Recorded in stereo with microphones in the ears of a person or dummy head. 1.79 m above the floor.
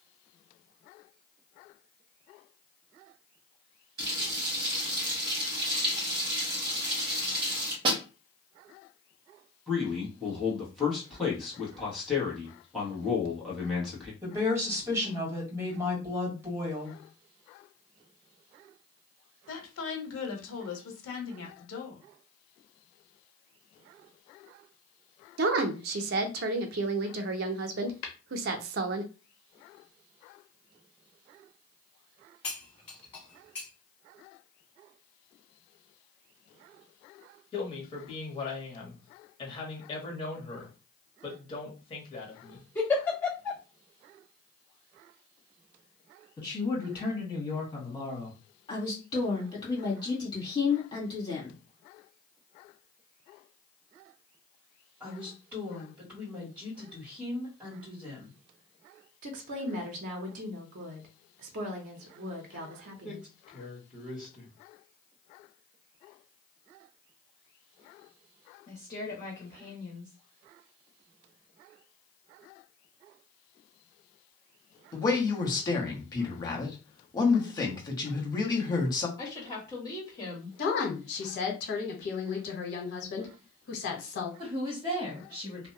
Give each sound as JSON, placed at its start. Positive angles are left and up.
{"t": 4.0, "sound": "a running tap", "side_deg": -30, "distance_m": 1.6}
{"t": 7.8, "sound": "a snare drum", "side_deg": -35, "distance_m": 0.9}
{"t": 9.7, "sound": "a man speaking", "side_deg": 0, "distance_m": 1.4}
{"t": 14.2, "sound": "a woman speaking", "side_deg": -20, "distance_m": 1.7}
{"t": 19.5, "sound": "a woman speaking", "side_deg": 80, "distance_m": 1.0}
{"t": 25.4, "sound": "a woman speaking", "side_deg": -65, "distance_m": 0.5}
{"t": 28.0, "sound": "tapping", "side_deg": 50, "distance_m": 0.7}
{"t": 32.4, "sound": "cutlery clinking", "side_deg": 25, "distance_m": 0.9}
{"t": 37.5, "sound": "a man speaking", "side_deg": 25, "distance_m": 1.5}
{"t": 42.8, "sound": "a giggle", "side_deg": 10, "distance_m": 1.3}
{"t": 46.4, "sound": "a man speaking", "side_deg": 20, "distance_m": 2.0}
{"t": 48.7, "sound": "a woman speaking", "side_deg": 25, "distance_m": 1.7}
{"t": 55.0, "sound": "a woman speaking", "side_deg": -15, "distance_m": 1.5}
{"t": 59.2, "sound": "a woman speaking", "side_deg": -55, "distance_m": 0.6}
{"t": 63.0, "sound": "a man speaking", "side_deg": -15, "distance_m": 1.2}
{"t": 68.7, "sound": "a woman speaking", "side_deg": 20, "distance_m": 0.7}
{"t": 74.9, "sound": "a man speaking", "side_deg": 20, "distance_m": 0.9}
{"t": 79.2, "sound": "a woman speaking", "side_deg": 20, "distance_m": 1.6}
{"t": 80.6, "sound": "a woman speaking", "side_deg": 65, "distance_m": 1.0}
{"t": 84.4, "sound": "a woman speaking", "side_deg": -30, "distance_m": 1.2}